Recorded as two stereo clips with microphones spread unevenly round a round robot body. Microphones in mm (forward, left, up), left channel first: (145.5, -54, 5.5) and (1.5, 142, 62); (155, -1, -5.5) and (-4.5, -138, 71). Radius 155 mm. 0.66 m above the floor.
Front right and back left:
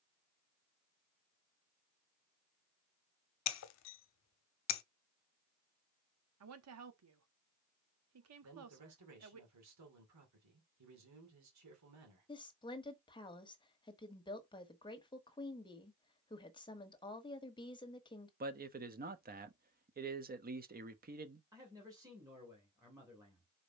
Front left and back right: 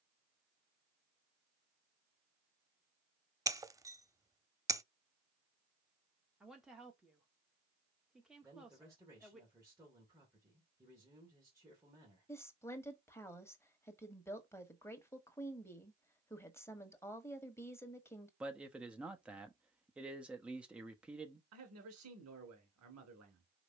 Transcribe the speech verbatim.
I want to help you. He came then, closer. With the restoration we... of her stolen property, he resumed his cheerful manner. This splendid palace had been built by the grateful queen bee, who had summoned all the other bees in the kingdom. But if it is not that, it is at least a repeated... I have never seen Norway, our motherland.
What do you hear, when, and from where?
3.5 s breaking glass: 60° right, 0.7 m
6.4 s a woman speaking: 120° left, 1.2 m
8.4 s a man speaking: 135° left, 2.5 m
12.3 s a woman speaking: 10° right, 1.5 m
18.4 s a man speaking: 100° left, 0.9 m
21.5 s a man speaking: 150° right, 2.5 m